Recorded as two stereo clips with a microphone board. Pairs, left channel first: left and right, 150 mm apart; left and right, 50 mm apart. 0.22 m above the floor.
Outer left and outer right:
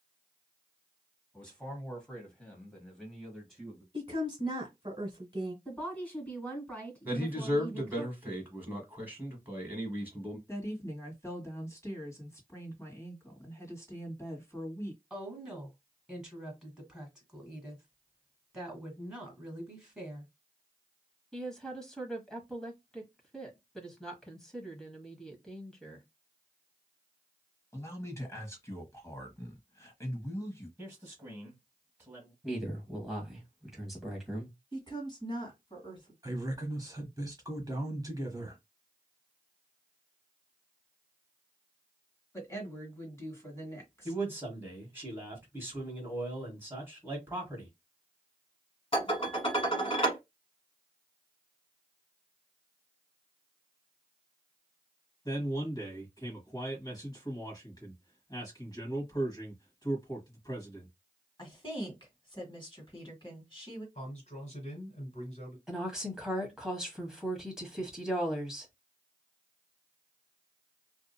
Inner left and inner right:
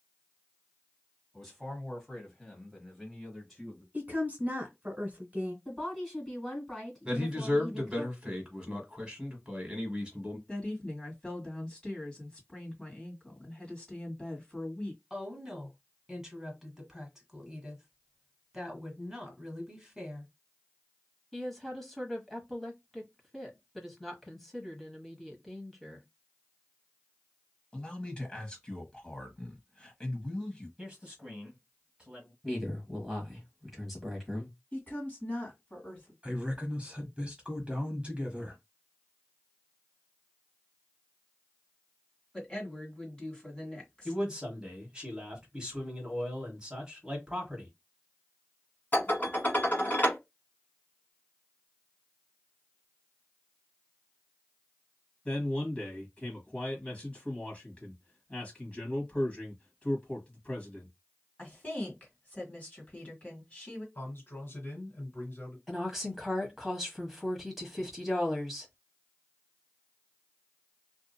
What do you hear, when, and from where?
1.3 s a man speaking: 5° left (ahead or behind), 1.4 m; by 3.8 s centre (ahead or behind), 1.4 m
3.9 s a woman speaking: 35° right (ahead or behind), 1.4 m
5.7 s a woman speaking: 10° left (ahead or behind), 1.9 m
7.0 s a man speaking: 15° right (ahead or behind), 1.2 m
10.5 s a woman speaking: 20° left (ahead or behind), 1.6 m
15.1 s a woman speaking: 5° right (ahead or behind), 1.8 m
21.3 s a woman speaking: 5° left (ahead or behind), 1.0 m
27.7 s a man speaking: 20° left (ahead or behind), 1.1 m
30.8 s a man speaking: 15° right (ahead or behind), 1.4 m
32.4 s a man speaking: centre (ahead or behind), 1.4 m
34.7 s a woman speaking: 30° left (ahead or behind), 2 m
36.2 s a woman speaking: 25° right (ahead or behind), 1.2 m
42.3 s a woman speaking: 15° left (ahead or behind), 1.9 m
44.0 s a man speaking: 15° right (ahead or behind), 1.5 m
48.9 s dishes clattering: 40° left (ahead or behind), 1.2 m
55.2 s a man speaking: 25° left (ahead or behind), 1.4 m
61.4 s a woman speaking: 30° left (ahead or behind), 1.6 m
64.0 s a man speaking: 50° left (ahead or behind), 1.9 m
65.7 s a woman speaking: 5° right (ahead or behind), 1.1 m